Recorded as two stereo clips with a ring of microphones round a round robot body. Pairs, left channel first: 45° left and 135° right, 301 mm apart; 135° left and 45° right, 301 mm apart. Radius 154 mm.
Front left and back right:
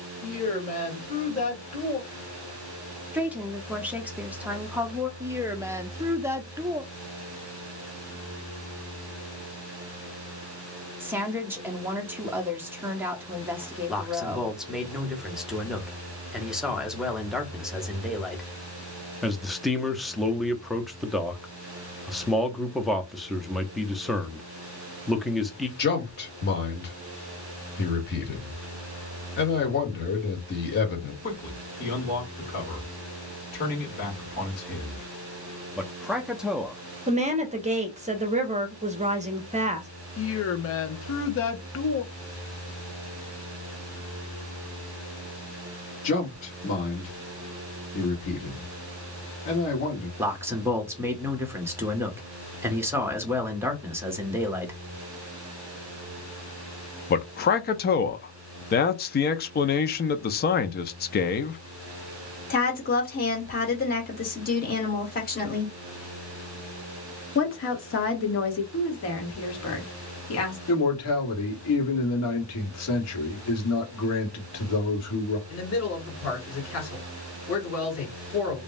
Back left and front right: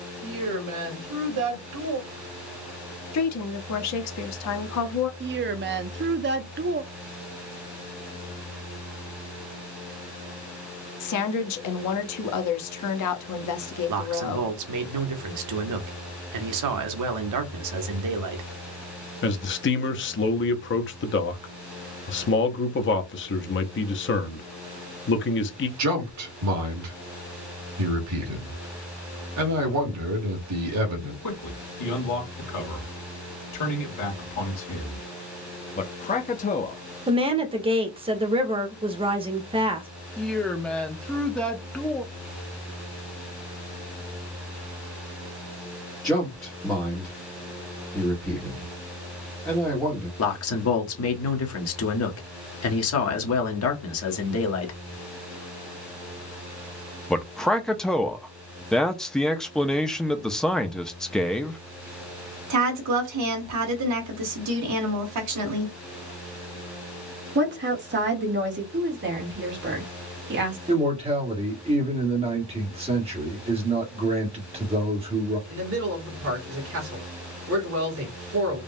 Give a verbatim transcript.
Here, man, through that door. Drayton, before Shakespeare's time, called war. Here, man, through that door. Sandridge and one or two others turned out to investigate the row. Locks and bolts made no difference to Anouk, and he saw as well in darkness as in daylight. As the steamer slowly approached the dock, a small group of officers might be discerned, looking as each... Jumped, mind, he repeated. And I wondered at the evidence. Quickly, he unlocked the cover, turning it back upon its hinge. But Krakatoa... The man at the gate said the river was rising fast. Here, man, through that door. Jumped, mind, he repeated. And I wondered. Locks and bolts made no difference to Anouk, and he saw as well in darkness as in daylight. But Krakatoa, that's the explanation that the scientists gave. Tad's gloved hand patted the neck of the subdued animal affectionately. Once outside the noisy, who is there in Petersburg? He asked. Immortality, even in the nineteenth century, is not granted to those who... In the middle of the park is a castle, where dwells a horrible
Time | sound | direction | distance
0.2 | a woman speaking | 20° right | 2.5 m
3.1 | a woman speaking | 140° left | 0.9 m
5.2 | a woman speaking | 60° right | 0.6 m
11.0 | a woman speaking | 140° left | 0.9 m
13.9 | a man speaking | 45° right | 1.0 m
19.2 | a man speaking | 135° left | 0.8 m
25.8 | a man speaking | 10° right | 1.8 m
31.2 | a man speaking | 105° left | 1.7 m
35.8 | a man speaking | 140° left | 0.5 m
37.1 | a woman speaking | 95° right | 0.9 m
40.2 | a woman speaking | 50° left | 0.9 m
46.0 | a man speaking | 45° left | 1.5 m
50.2 | a man speaking | 145° left | 1.2 m
57.1 | a man speaking | 50° left | 0.6 m
62.5 | a woman speaking | 15° right | 1.8 m
67.3 | a woman speaking | 5° left | 1.4 m
68.7 | a woman speaking | 5° left | 1.8 m
70.7 | a man speaking | 25° left | 1.7 m
75.5 | a man speaking | straight ahead | 3 m